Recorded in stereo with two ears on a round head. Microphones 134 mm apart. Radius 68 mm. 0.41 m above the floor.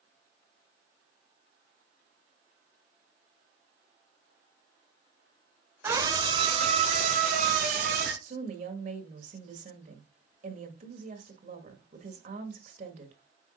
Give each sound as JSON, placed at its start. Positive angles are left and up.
{"t": 5.8, "sound": "a scream", "side_deg": -15, "distance_m": 1.7}
{"t": 8.2, "sound": "a woman speaking", "side_deg": -50, "distance_m": 1.7}